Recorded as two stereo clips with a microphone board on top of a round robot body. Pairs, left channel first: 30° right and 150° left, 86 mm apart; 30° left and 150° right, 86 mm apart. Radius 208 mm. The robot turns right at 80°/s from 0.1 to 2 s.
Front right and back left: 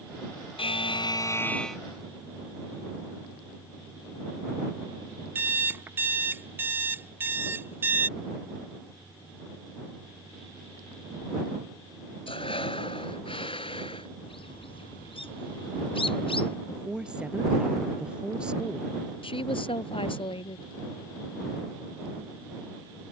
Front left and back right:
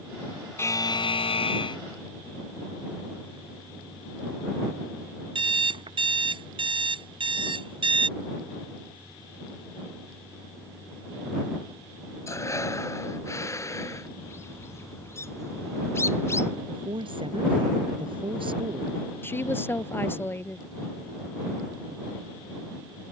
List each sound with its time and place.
0.6 s a buzzer: 35° right; by 1.8 s 65° left
5.3 s an alarm clock: 145° right
12.3 s breathing: 25° right
14.2 s a bird: 30° right
16.7 s a woman speaking: 130° right
19.2 s a woman speaking: 35° right